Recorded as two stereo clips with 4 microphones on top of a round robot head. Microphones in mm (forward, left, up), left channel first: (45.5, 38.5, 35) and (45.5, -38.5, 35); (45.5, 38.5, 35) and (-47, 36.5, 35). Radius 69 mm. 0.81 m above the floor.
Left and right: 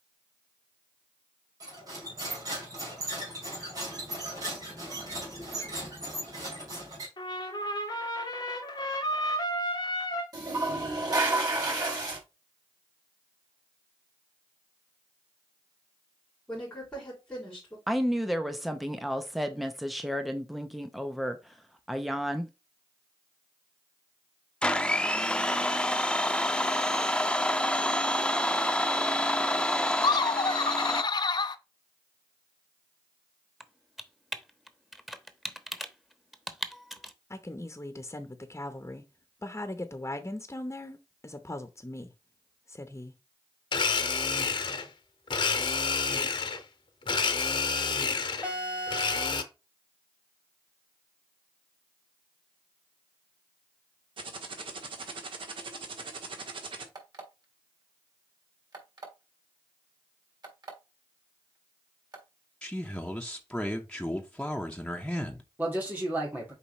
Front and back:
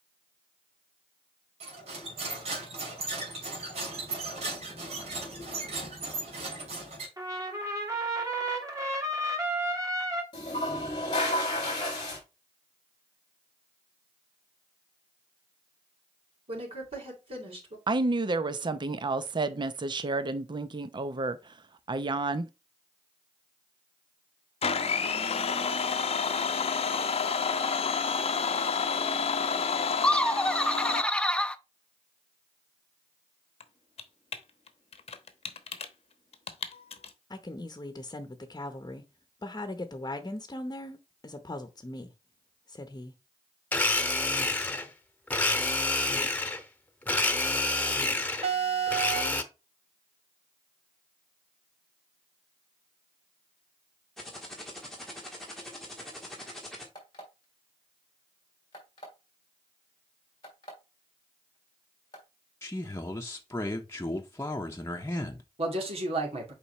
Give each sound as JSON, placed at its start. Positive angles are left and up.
{"t": 1.6, "sound": "cutlery clinking", "azimuth_deg": -150, "distance_m": 2.5}
{"t": 7.2, "sound": "a trumpet", "azimuth_deg": 130, "distance_m": 2.0}
{"t": 10.3, "sound": "a toilet flushing", "azimuth_deg": -55, "distance_m": 3.5}
{"t": 16.5, "sound": "a woman speaking", "azimuth_deg": 170, "distance_m": 3.5}
{"t": 17.9, "sound": "a woman speaking", "azimuth_deg": 180, "distance_m": 0.6}
{"t": 24.6, "sound": "a blender", "azimuth_deg": 10, "distance_m": 0.7}
{"t": 30.0, "sound": "laughter", "azimuth_deg": 80, "distance_m": 0.9}
{"t": 33.6, "sound": "typing on a keyboard", "azimuth_deg": 0, "distance_m": 1.0}
{"t": 37.3, "sound": "a woman speaking", "azimuth_deg": 40, "distance_m": 0.8}
{"t": 43.7, "sound": "a blender", "azimuth_deg": 75, "distance_m": 0.9}
{"t": 48.4, "sound": "an alarm", "azimuth_deg": -165, "distance_m": 3.5}
{"t": 54.2, "sound": "typing on a keyboard", "azimuth_deg": -85, "distance_m": 1.6}
{"t": 57.0, "sound": "an alarm clock", "azimuth_deg": -55, "distance_m": 3.0}
{"t": 62.6, "sound": "a man speaking", "azimuth_deg": 25, "distance_m": 0.9}
{"t": 65.6, "sound": "a man speaking", "azimuth_deg": -165, "distance_m": 2.5}